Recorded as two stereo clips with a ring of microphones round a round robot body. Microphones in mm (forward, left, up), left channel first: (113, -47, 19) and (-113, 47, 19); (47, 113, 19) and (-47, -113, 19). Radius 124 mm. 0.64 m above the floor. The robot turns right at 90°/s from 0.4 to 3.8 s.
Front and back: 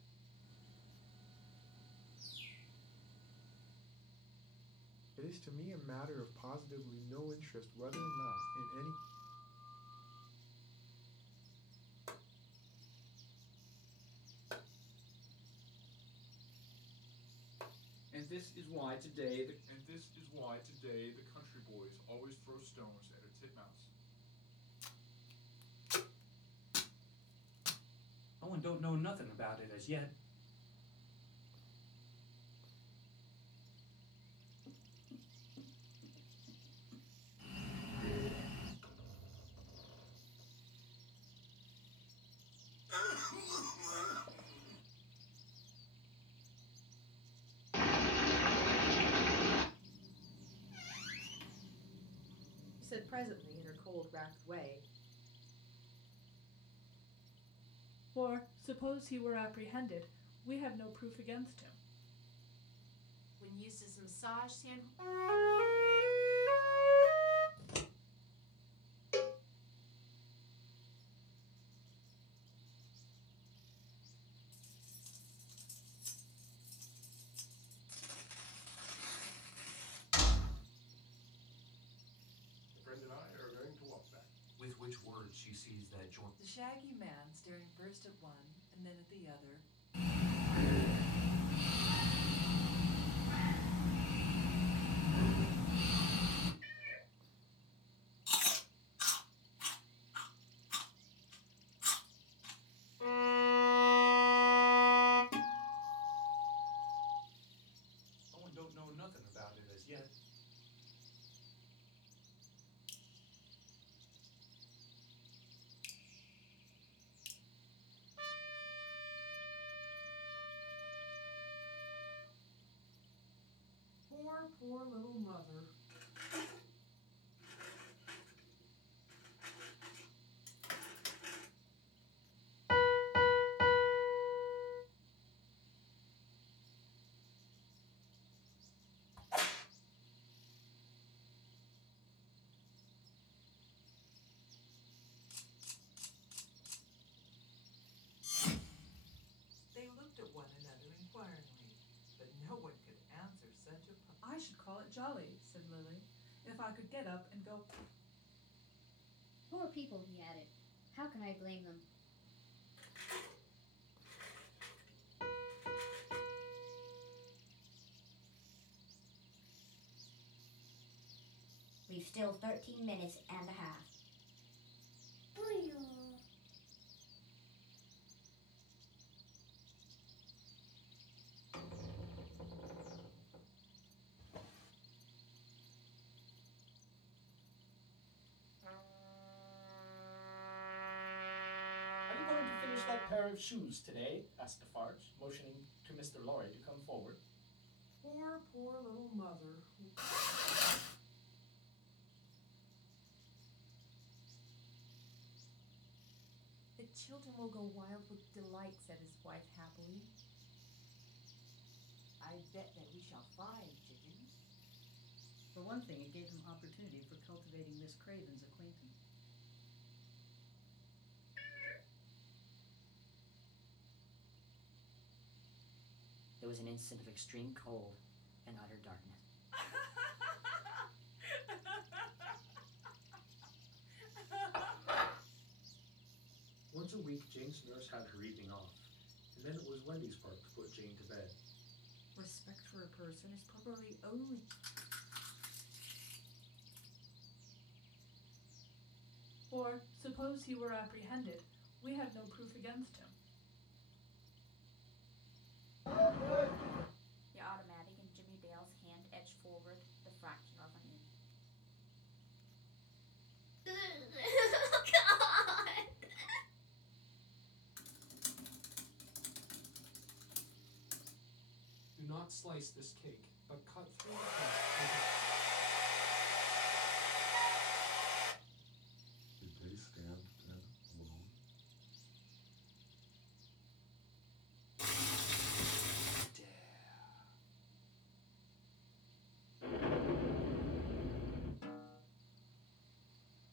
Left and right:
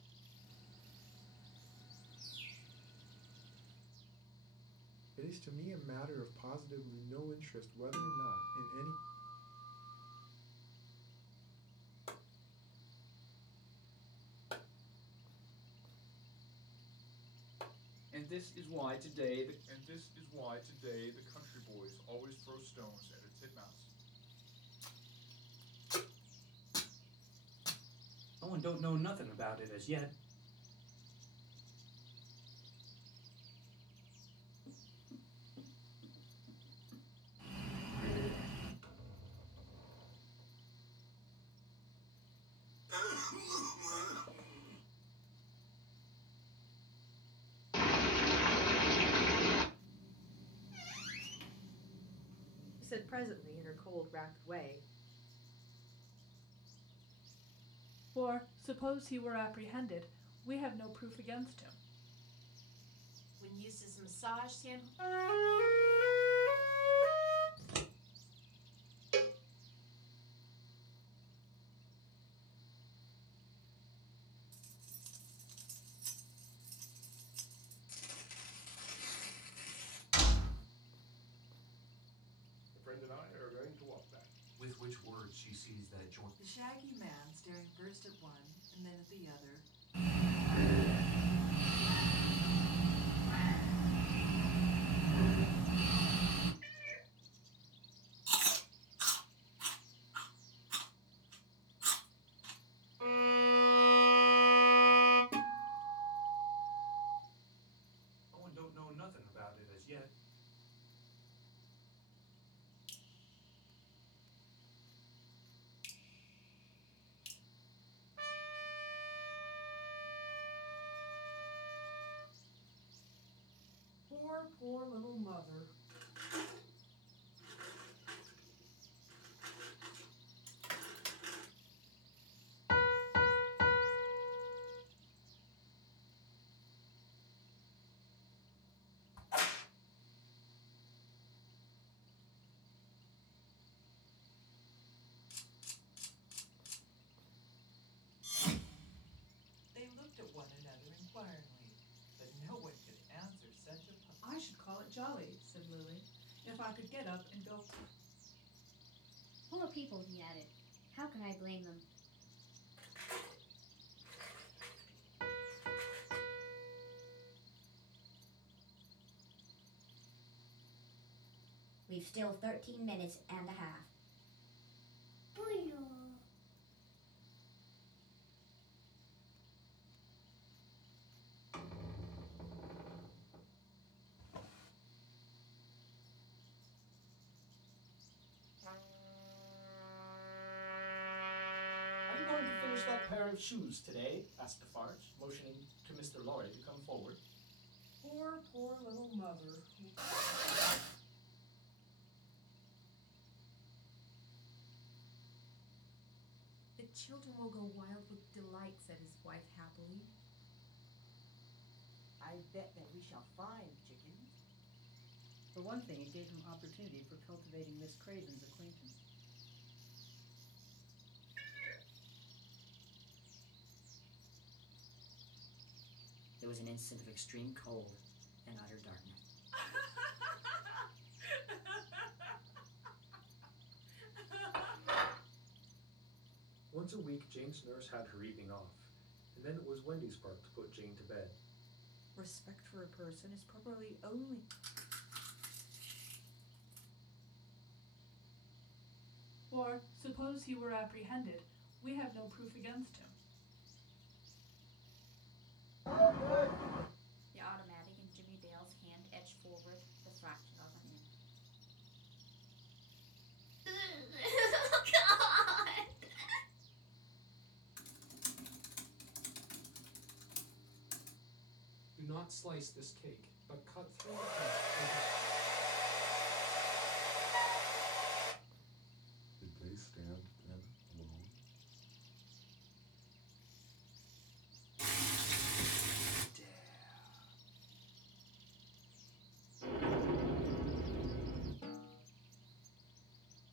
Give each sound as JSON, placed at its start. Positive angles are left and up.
{"t": 2.2, "sound": "a bird", "azimuth_deg": 150, "distance_m": 1.5}
{"t": 5.2, "sound": "a man speaking", "azimuth_deg": -120, "distance_m": 0.6}
{"t": 7.9, "sound": "a guitar", "azimuth_deg": -70, "distance_m": 0.8}
{"t": 12.1, "sound": "chopping", "azimuth_deg": 100, "distance_m": 1.0}
{"t": 18.1, "sound": "a man speaking", "azimuth_deg": -25, "distance_m": 1.1}
{"t": 19.7, "sound": "a man speaking", "azimuth_deg": -45, "distance_m": 2.0}
{"t": 24.8, "sound": "tape being pulled", "azimuth_deg": -5, "distance_m": 0.5}
{"t": 28.4, "sound": "a man speaking", "azimuth_deg": -45, "distance_m": 1.6}
{"t": 34.7, "sound": "footsteps", "azimuth_deg": 45, "distance_m": 0.8}
{"t": 37.4, "sound": "breathing", "azimuth_deg": -20, "distance_m": 1.4}
{"t": 38.8, "sound": "a squeak", "azimuth_deg": -45, "distance_m": 2.5}
{"t": 42.9, "sound": "a cough", "azimuth_deg": -40, "distance_m": 2.5}
{"t": 47.7, "sound": "boiling", "azimuth_deg": 40, "distance_m": 1.0}
{"t": 49.7, "sound": "a squeak", "azimuth_deg": 25, "distance_m": 0.7}
{"t": 52.8, "sound": "a woman speaking", "azimuth_deg": 140, "distance_m": 0.7}
{"t": 58.1, "sound": "a woman speaking", "azimuth_deg": -20, "distance_m": 0.6}
{"t": 63.4, "sound": "a woman speaking", "azimuth_deg": -55, "distance_m": 1.4}
{"t": 65.0, "sound": "a flute", "azimuth_deg": 100, "distance_m": 0.7}
{"t": 67.6, "sound": "scissors", "azimuth_deg": -80, "distance_m": 1.1}
{"t": 69.1, "sound": "a cowbell", "azimuth_deg": -100, "distance_m": 0.5}
{"t": 74.5, "sound": "keys jangling", "azimuth_deg": -90, "distance_m": 0.8}
{"t": 77.9, "sound": "tearing paper", "azimuth_deg": 55, "distance_m": 0.6}
{"t": 80.1, "sound": "a door slam", "azimuth_deg": -45, "distance_m": 2.5}
{"t": 82.8, "sound": "a man speaking", "azimuth_deg": -35, "distance_m": 1.8}
{"t": 84.6, "sound": "a man speaking", "azimuth_deg": -45, "distance_m": 2.5}
{"t": 86.4, "sound": "a woman speaking", "azimuth_deg": -45, "distance_m": 1.6}
{"t": 89.9, "sound": "breathing", "azimuth_deg": -30, "distance_m": 1.6}
{"t": 96.6, "sound": "a cat meowing", "azimuth_deg": -55, "distance_m": 1.6}
{"t": 98.3, "sound": "chewing", "azimuth_deg": -80, "distance_m": 1.6}
{"t": 103.0, "sound": "a violin", "azimuth_deg": -90, "distance_m": 1.1}
{"t": 105.3, "sound": "a guitar", "azimuth_deg": -30, "distance_m": 1.1}
{"t": 108.3, "sound": "a man speaking", "azimuth_deg": -45, "distance_m": 2.5}
{"t": 112.9, "sound": "dripping", "azimuth_deg": 10, "distance_m": 0.5}
{"t": 118.2, "sound": "a trumpet", "azimuth_deg": -140, "distance_m": 0.5}
{"t": 124.1, "sound": "a woman speaking", "azimuth_deg": -40, "distance_m": 2.0}
{"t": 125.9, "sound": "cutlery clinking", "azimuth_deg": -80, "distance_m": 1.7}
{"t": 130.5, "sound": "crushing", "azimuth_deg": -45, "distance_m": 2.0}
{"t": 132.7, "sound": "a piano", "azimuth_deg": 65, "distance_m": 0.8}
{"t": 139.2, "sound": "a crack", "azimuth_deg": 65, "distance_m": 0.7}
{"t": 145.3, "sound": "a camera shutter", "azimuth_deg": 40, "distance_m": 1.0}
{"t": 148.2, "sound": "a thud", "azimuth_deg": -30, "distance_m": 1.7}
{"t": 149.7, "sound": "a woman speaking", "azimuth_deg": -65, "distance_m": 2.5}
{"t": 154.2, "sound": "a woman speaking", "azimuth_deg": 45, "distance_m": 1.2}
{"t": 157.7, "sound": "a gunshot", "azimuth_deg": -80, "distance_m": 0.8}
{"t": 159.5, "sound": "a woman speaking", "azimuth_deg": -85, "distance_m": 2.5}
{"t": 162.8, "sound": "cutlery clinking", "azimuth_deg": -30, "distance_m": 1.5}
{"t": 165.2, "sound": "a piano", "azimuth_deg": -85, "distance_m": 0.6}
{"t": 171.9, "sound": "a woman speaking", "azimuth_deg": -40, "distance_m": 1.9}
{"t": 175.3, "sound": "a child speaking", "azimuth_deg": -70, "distance_m": 1.8}
{"t": 181.5, "sound": "a squeak", "azimuth_deg": -10, "distance_m": 1.1}
{"t": 184.2, "sound": "a drawer", "azimuth_deg": 45, "distance_m": 0.6}
{"t": 188.6, "sound": "a trumpet", "azimuth_deg": -160, "distance_m": 0.6}
{"t": 192.1, "sound": "a man speaking", "azimuth_deg": -50, "distance_m": 2.5}
{"t": 198.0, "sound": "a woman speaking", "azimuth_deg": -65, "distance_m": 1.8}
{"t": 200.0, "sound": "a zipper", "azimuth_deg": -40, "distance_m": 0.6}
{"t": 206.8, "sound": "a woman speaking", "azimuth_deg": 80, "distance_m": 0.8}
{"t": 212.2, "sound": "a woman speaking", "azimuth_deg": -60, "distance_m": 0.9}
{"t": 215.6, "sound": "a man speaking", "azimuth_deg": -35, "distance_m": 0.8}
{"t": 221.4, "sound": "a cat meowing", "azimuth_deg": -60, "distance_m": 0.7}
{"t": 226.4, "sound": "a man speaking", "azimuth_deg": 75, "distance_m": 0.7}
{"t": 229.5, "sound": "laughter", "azimuth_deg": -65, "distance_m": 2.0}
{"t": 234.5, "sound": "dishes clattering", "azimuth_deg": -65, "distance_m": 1.9}
{"t": 236.7, "sound": "a man speaking", "azimuth_deg": -45, "distance_m": 1.9}
{"t": 242.2, "sound": "a woman speaking", "azimuth_deg": -20, "distance_m": 1.0}
{"t": 244.5, "sound": "a crack", "azimuth_deg": -75, "distance_m": 2.5}
{"t": 249.5, "sound": "a woman speaking", "azimuth_deg": 40, "distance_m": 1.4}
{"t": 255.9, "sound": "a shout", "azimuth_deg": 10, "distance_m": 0.6}
{"t": 257.3, "sound": "a woman speaking", "azimuth_deg": -125, "distance_m": 0.9}
{"t": 263.7, "sound": "crying", "azimuth_deg": -65, "distance_m": 1.3}
{"t": 267.8, "sound": "typing on a keyboard", "azimuth_deg": 10, "distance_m": 0.9}
{"t": 272.0, "sound": "a man speaking", "azimuth_deg": -40, "distance_m": 1.9}
{"t": 274.0, "sound": "a hair dryer", "azimuth_deg": -10, "distance_m": 0.6}
{"t": 277.3, "sound": "a flute", "azimuth_deg": 110, "distance_m": 0.9}
{"t": 279.4, "sound": "a man speaking", "azimuth_deg": -5, "distance_m": 1.4}
{"t": 284.8, "sound": "boiling", "azimuth_deg": -60, "distance_m": 2.0}
{"t": 286.3, "sound": "whispering", "azimuth_deg": -5, "distance_m": 1.1}
{"t": 289.6, "sound": "an explosion", "azimuth_deg": -55, "distance_m": 1.5}
{"t": 291.6, "sound": "a snare drum", "azimuth_deg": -5, "distance_m": 1.0}